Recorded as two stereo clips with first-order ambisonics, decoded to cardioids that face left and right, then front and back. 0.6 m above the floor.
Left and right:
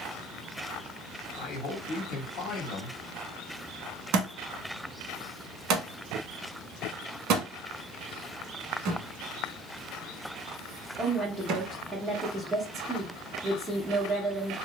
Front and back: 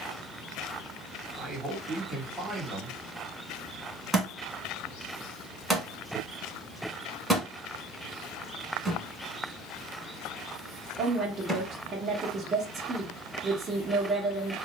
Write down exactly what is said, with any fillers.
I hope we can find them. On went the boat, and left at his best speed, with sea no better than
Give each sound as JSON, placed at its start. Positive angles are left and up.
{"t": 1.4, "sound": "a man speaking", "azimuth_deg": 100, "distance_m": 1.4}
{"t": 4.1, "sound": "a thud", "azimuth_deg": -95, "distance_m": 0.7}
{"t": 11.0, "sound": "a woman speaking", "azimuth_deg": -150, "distance_m": 0.7}